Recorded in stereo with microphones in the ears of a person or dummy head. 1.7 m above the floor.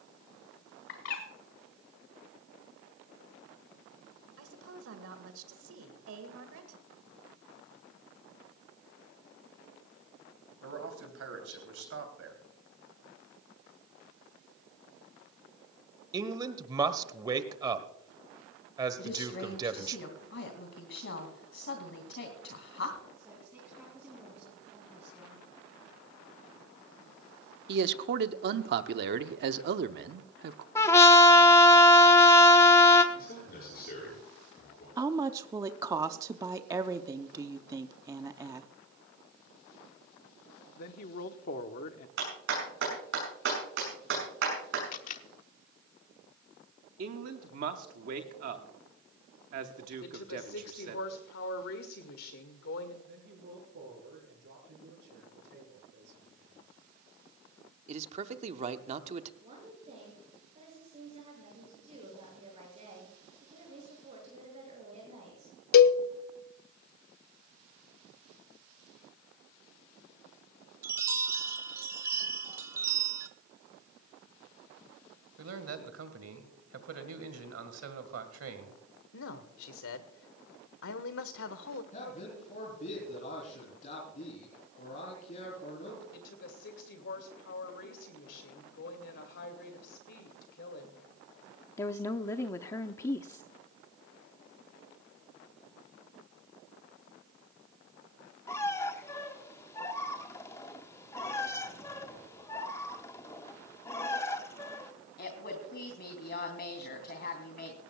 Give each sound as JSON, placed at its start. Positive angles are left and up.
{"t": 0.9, "sound": "a bird", "side_deg": 65, "distance_m": 2.0}
{"t": 4.4, "sound": "a woman speaking", "side_deg": -80, "distance_m": 1.7}
{"t": 10.6, "sound": "a man speaking", "side_deg": -75, "distance_m": 3.0}
{"t": 16.1, "sound": "a man speaking", "side_deg": -25, "distance_m": 1.1}
{"t": 19.0, "sound": "a woman speaking", "side_deg": 65, "distance_m": 2.5}
{"t": 23.1, "sound": "a woman speaking", "side_deg": -5, "distance_m": 3.5}
{"t": 27.7, "sound": "a man speaking", "side_deg": -60, "distance_m": 0.8}
{"t": 30.8, "sound": "a trumpet", "side_deg": 20, "distance_m": 0.9}
{"t": 33.1, "sound": "a man speaking", "side_deg": 60, "distance_m": 7.5}
{"t": 35.0, "sound": "a woman speaking", "side_deg": -20, "distance_m": 0.6}
{"t": 40.8, "sound": "a man speaking", "side_deg": 50, "distance_m": 0.9}
{"t": 42.2, "sound": "a clap", "side_deg": -60, "distance_m": 6.5}
{"t": 44.9, "sound": "a camera shutter", "side_deg": 50, "distance_m": 0.9}
{"t": 47.0, "sound": "a man speaking", "side_deg": -45, "distance_m": 1.0}
{"t": 50.0, "sound": "a woman speaking", "side_deg": 70, "distance_m": 1.8}
{"t": 53.0, "sound": "a man speaking", "side_deg": -75, "distance_m": 5.5}
{"t": 57.9, "sound": "a man speaking", "side_deg": -40, "distance_m": 0.9}
{"t": 59.4, "sound": "a woman speaking", "side_deg": -30, "distance_m": 6.5}
{"t": 65.7, "sound": "a cowbell", "side_deg": 55, "distance_m": 0.5}
{"t": 70.8, "sound": "a chime", "side_deg": -15, "distance_m": 0.8}
{"t": 75.4, "sound": "a man speaking", "side_deg": -70, "distance_m": 1.7}
{"t": 79.1, "sound": "a man speaking", "side_deg": 80, "distance_m": 1.2}
{"t": 81.9, "sound": "a man speaking", "side_deg": 45, "distance_m": 3.5}
{"t": 86.1, "sound": "a woman speaking", "side_deg": 70, "distance_m": 2.5}
{"t": 91.8, "sound": "a woman speaking", "side_deg": 20, "distance_m": 0.7}
{"t": 98.5, "sound": "a squeak", "side_deg": 20, "distance_m": 1.2}
{"t": 105.2, "sound": "a woman speaking", "side_deg": 55, "distance_m": 3.0}